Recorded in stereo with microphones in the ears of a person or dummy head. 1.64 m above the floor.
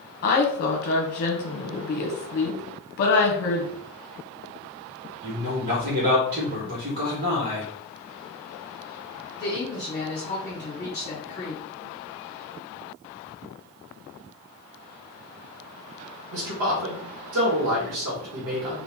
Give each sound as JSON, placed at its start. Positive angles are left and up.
{"t": 0.2, "sound": "a woman speaking", "side_deg": 50, "distance_m": 0.9}
{"t": 5.2, "sound": "a man speaking", "side_deg": -50, "distance_m": 1.4}
{"t": 9.4, "sound": "a woman speaking", "side_deg": 30, "distance_m": 1.3}
{"t": 16.3, "sound": "a man speaking", "side_deg": -55, "distance_m": 1.4}